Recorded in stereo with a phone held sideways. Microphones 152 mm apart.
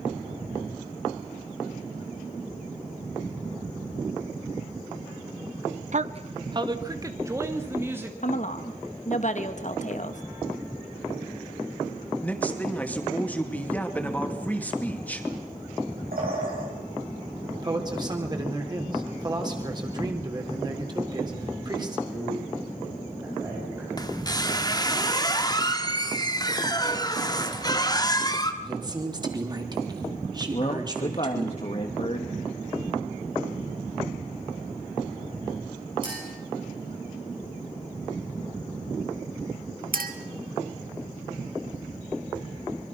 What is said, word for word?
Hark! How the cricket joins the music. Come along. Nobody will tell tales. Next thing, I suppose you'll be yapping about free speech. Poets have sung of it in their hymns. Philosophers have dreamed of it in their utopias. Priests. It seems to be my duty. She well, goodbye, Mister Redbird.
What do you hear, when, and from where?
5.9 s a woman speaking: 60° right (ahead or behind), 0.8 m; by 8.1 s 15° right (ahead or behind), 3 m
8.2 s a woman speaking: 55° left (ahead or behind), 1.5 m
12.2 s a man speaking: 10° left (ahead or behind), 2.5 m
16.1 s a bird: 90° right, 7.5 m
17.6 s a man speaking: 30° right (ahead or behind), 3.5 m
22.1 s a man speaking: 20° right (ahead or behind), 6.5 m
24.0 s a squeak: 30° left (ahead or behind), 1.3 m
28.6 s a woman speaking: 30° right (ahead or behind), 3.5 m
30.5 s a man speaking: 45° left (ahead or behind), 1.4 m
36.0 s a clink: 35° right (ahead or behind), 8.5 m
39.9 s a clink: 80° right, 1.6 m